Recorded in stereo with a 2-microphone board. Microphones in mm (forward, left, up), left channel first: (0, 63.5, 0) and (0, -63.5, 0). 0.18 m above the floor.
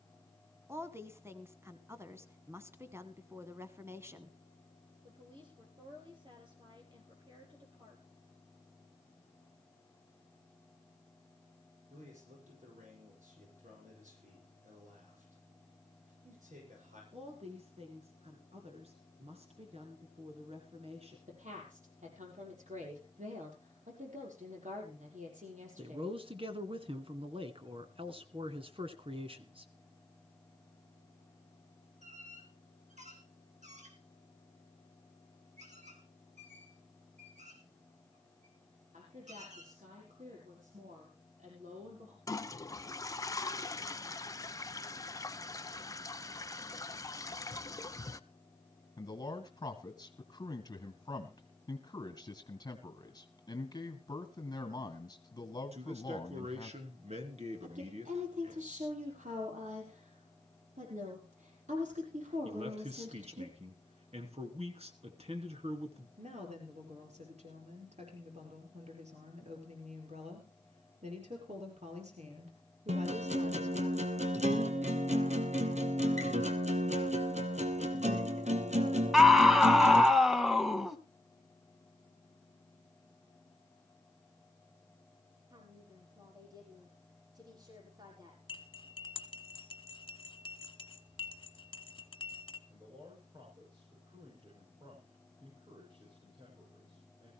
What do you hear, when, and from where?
0.7 s a woman speaking: 20° right (ahead or behind), 1.4 m
5.0 s a woman speaking: 40° right (ahead or behind), 3.5 m
11.9 s a man speaking: 80° right, 7.5 m
17.1 s a woman speaking: 55° right (ahead or behind), 2.5 m
21.3 s a woman speaking: 75° right (ahead or behind), 6 m
25.8 s a man speaking: 45° right (ahead or behind), 1.6 m
32.0 s a squeak: 65° right (ahead or behind), 3 m
38.9 s a woman speaking: 80° right, 6 m
42.3 s a toilet flushing: 25° left (ahead or behind), 0.5 m
49.0 s a man speaking: 30° left (ahead or behind), 1.7 m
55.7 s a man speaking: 60° right (ahead or behind), 2.5 m
57.6 s a woman speaking: 75° right (ahead or behind), 5.5 m
62.5 s a man speaking: 55° right (ahead or behind), 2.5 m
66.2 s a woman speaking: 65° right (ahead or behind), 5 m
72.9 s a guitar: 65° right (ahead or behind), 1.4 m
79.1 s a scream: centre (ahead or behind), 1.2 m
85.5 s a woman speaking: 30° right (ahead or behind), 6.5 m
88.5 s cutlery clinking: 40° left (ahead or behind), 1.2 m
92.7 s a man speaking: 40° right (ahead or behind), 7.5 m